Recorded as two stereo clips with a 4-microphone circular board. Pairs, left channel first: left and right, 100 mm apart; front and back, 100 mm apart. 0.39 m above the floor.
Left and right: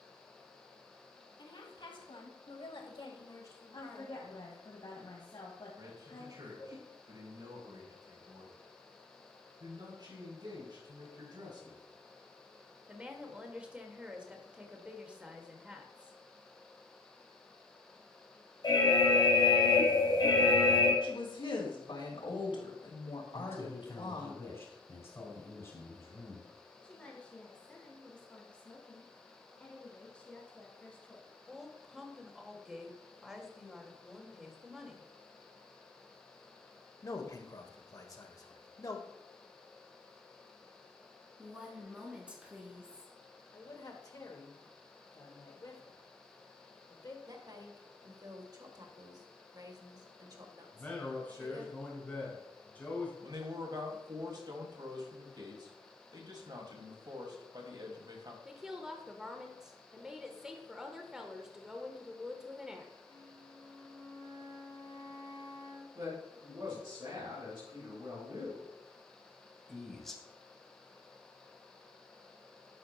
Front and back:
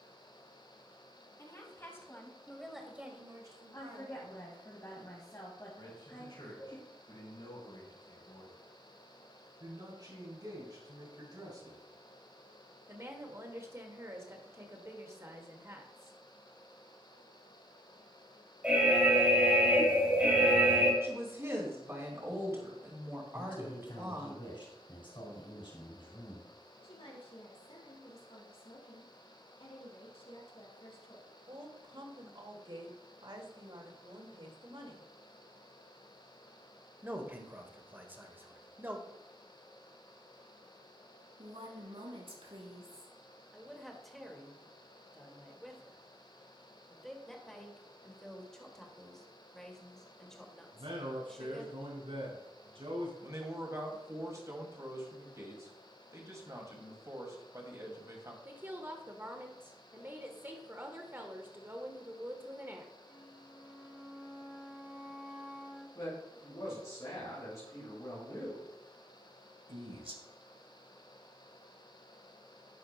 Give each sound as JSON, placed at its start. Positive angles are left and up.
{"t": 1.4, "sound": "a woman speaking", "azimuth_deg": 55, "distance_m": 2.5}
{"t": 3.7, "sound": "a woman speaking", "azimuth_deg": 55, "distance_m": 2.0}
{"t": 5.8, "sound": "a man speaking", "azimuth_deg": -40, "distance_m": 5.0}
{"t": 9.6, "sound": "a man speaking", "azimuth_deg": -130, "distance_m": 5.0}
{"t": 12.9, "sound": "a woman speaking", "azimuth_deg": -155, "distance_m": 1.4}
{"t": 18.6, "sound": "an alarm", "azimuth_deg": 110, "distance_m": 2.5}
{"t": 21.0, "sound": "a woman speaking", "azimuth_deg": 120, "distance_m": 3.5}
{"t": 23.3, "sound": "a man speaking", "azimuth_deg": 30, "distance_m": 4.5}
{"t": 26.8, "sound": "a woman speaking", "azimuth_deg": 15, "distance_m": 3.0}
{"t": 31.5, "sound": "a woman speaking", "azimuth_deg": -175, "distance_m": 1.7}
{"t": 37.0, "sound": "a man speaking", "azimuth_deg": 120, "distance_m": 1.3}
{"t": 41.4, "sound": "a woman speaking", "azimuth_deg": -170, "distance_m": 3.0}
{"t": 43.5, "sound": "a man speaking", "azimuth_deg": 90, "distance_m": 1.4}
{"t": 47.3, "sound": "a woman speaking", "azimuth_deg": -80, "distance_m": 1.6}
{"t": 50.7, "sound": "a man speaking", "azimuth_deg": 160, "distance_m": 4.5}
{"t": 53.2, "sound": "a man speaking", "azimuth_deg": -125, "distance_m": 2.0}
{"t": 58.5, "sound": "a woman speaking", "azimuth_deg": -165, "distance_m": 1.0}
{"t": 63.1, "sound": "a flute", "azimuth_deg": 105, "distance_m": 3.0}
{"t": 66.0, "sound": "a man speaking", "azimuth_deg": -55, "distance_m": 5.0}
{"t": 69.7, "sound": "a man speaking", "azimuth_deg": 175, "distance_m": 2.0}